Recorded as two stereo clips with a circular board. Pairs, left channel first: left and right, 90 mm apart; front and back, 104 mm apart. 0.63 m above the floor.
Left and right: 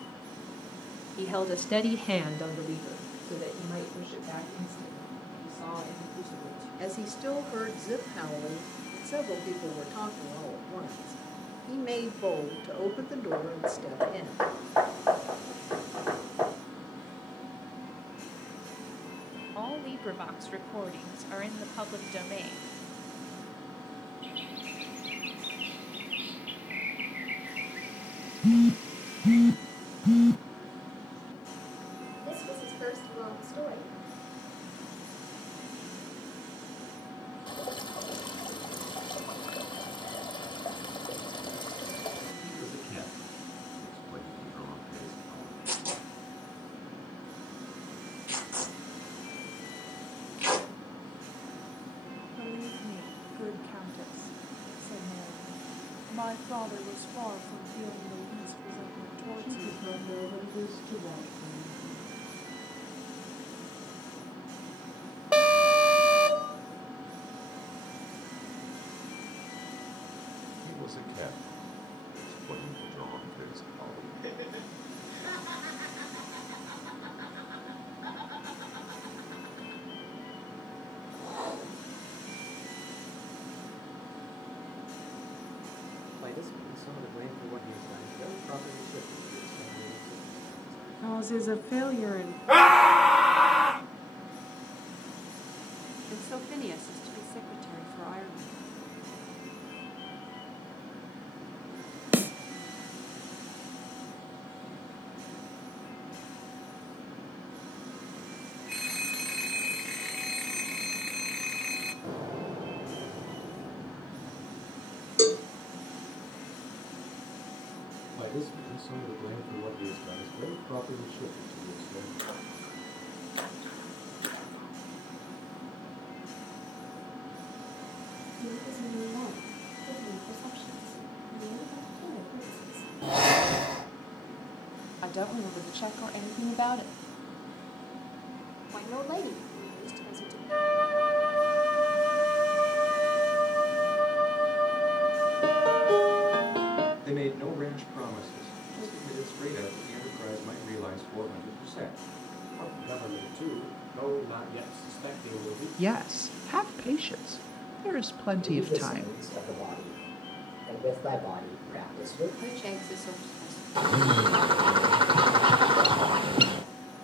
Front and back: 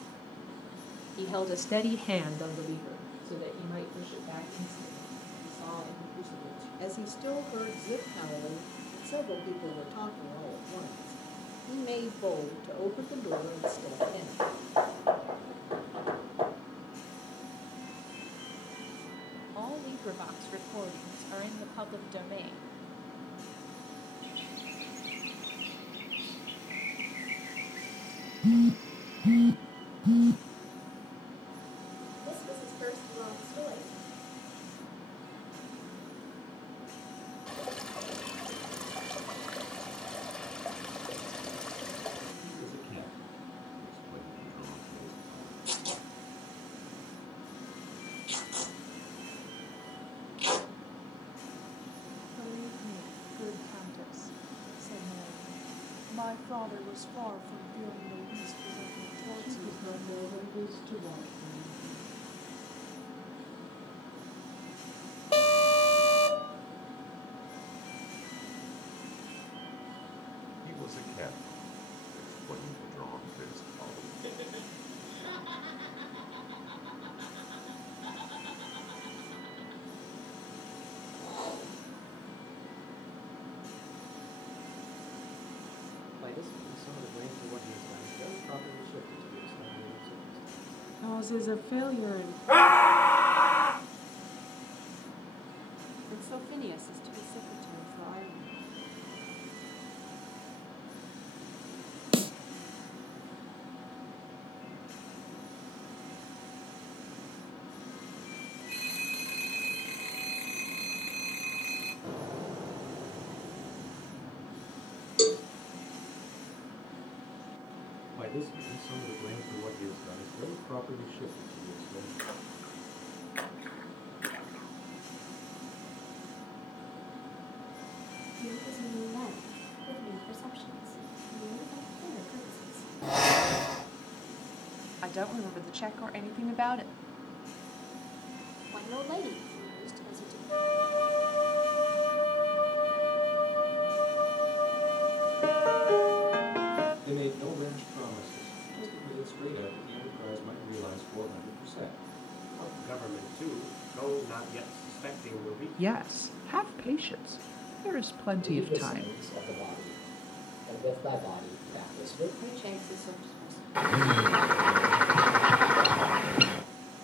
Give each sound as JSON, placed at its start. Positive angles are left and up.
{"t": 1.2, "sound": "a woman speaking", "azimuth_deg": 25, "distance_m": 1.6}
{"t": 6.8, "sound": "a woman speaking", "azimuth_deg": -5, "distance_m": 2.0}
{"t": 13.3, "sound": "hammering", "azimuth_deg": -165, "distance_m": 7.5}
{"t": 19.5, "sound": "a woman speaking", "azimuth_deg": -175, "distance_m": 1.0}
{"t": 24.2, "sound": "a bird", "azimuth_deg": -145, "distance_m": 1.2}
{"t": 28.4, "sound": "a phone buzzing", "azimuth_deg": 175, "distance_m": 0.5}
{"t": 32.2, "sound": "a woman speaking", "azimuth_deg": -140, "distance_m": 8.5}
{"t": 37.5, "sound": "dripping", "azimuth_deg": 80, "distance_m": 1.1}
{"t": 42.4, "sound": "a man speaking", "azimuth_deg": 170, "distance_m": 6.0}
{"t": 45.6, "sound": "tearing paper", "azimuth_deg": -160, "distance_m": 7.5}
{"t": 52.4, "sound": "a woman speaking", "azimuth_deg": -145, "distance_m": 1.4}
{"t": 59.4, "sound": "a woman speaking", "azimuth_deg": -145, "distance_m": 7.5}
{"t": 65.3, "sound": "an alarm", "azimuth_deg": -15, "distance_m": 1.8}
{"t": 70.6, "sound": "a man speaking", "azimuth_deg": -55, "distance_m": 1.9}
{"t": 74.2, "sound": "laughter", "azimuth_deg": -150, "distance_m": 8.0}
{"t": 81.1, "sound": "a whoosh", "azimuth_deg": -25, "distance_m": 2.5}
{"t": 86.2, "sound": "a man speaking", "azimuth_deg": -140, "distance_m": 1.7}
{"t": 91.0, "sound": "a woman speaking", "azimuth_deg": 25, "distance_m": 1.1}
{"t": 92.5, "sound": "a scream", "azimuth_deg": -5, "distance_m": 0.8}
{"t": 96.1, "sound": "a woman speaking", "azimuth_deg": -170, "distance_m": 1.6}
{"t": 102.1, "sound": "a snare drum", "azimuth_deg": -155, "distance_m": 0.6}
{"t": 108.7, "sound": "a phone ringing", "azimuth_deg": 5, "distance_m": 1.2}
{"t": 112.0, "sound": "an explosion", "azimuth_deg": -135, "distance_m": 3.5}
{"t": 115.2, "sound": "a cowbell", "azimuth_deg": 30, "distance_m": 1.2}
{"t": 118.2, "sound": "a man speaking", "azimuth_deg": -110, "distance_m": 5.0}
{"t": 122.2, "sound": "a splash", "azimuth_deg": -75, "distance_m": 3.5}
{"t": 128.4, "sound": "a woman speaking", "azimuth_deg": -90, "distance_m": 5.0}
{"t": 133.0, "sound": "breathing", "azimuth_deg": -90, "distance_m": 4.0}
{"t": 135.0, "sound": "a woman speaking", "azimuth_deg": 100, "distance_m": 1.2}
{"t": 138.7, "sound": "a woman speaking", "azimuth_deg": 140, "distance_m": 1.4}
{"t": 140.5, "sound": "a flute", "azimuth_deg": -5, "distance_m": 1.1}
{"t": 145.4, "sound": "a piano", "azimuth_deg": -110, "distance_m": 0.9}
{"t": 147.1, "sound": "a man speaking", "azimuth_deg": -170, "distance_m": 4.0}
{"t": 152.8, "sound": "a man speaking", "azimuth_deg": -80, "distance_m": 6.0}
{"t": 155.8, "sound": "a woman speaking", "azimuth_deg": -140, "distance_m": 0.6}
{"t": 158.4, "sound": "a man speaking", "azimuth_deg": -150, "distance_m": 8.5}
{"t": 162.4, "sound": "a woman speaking", "azimuth_deg": 180, "distance_m": 2.5}
{"t": 163.8, "sound": "a bird", "azimuth_deg": -105, "distance_m": 1.0}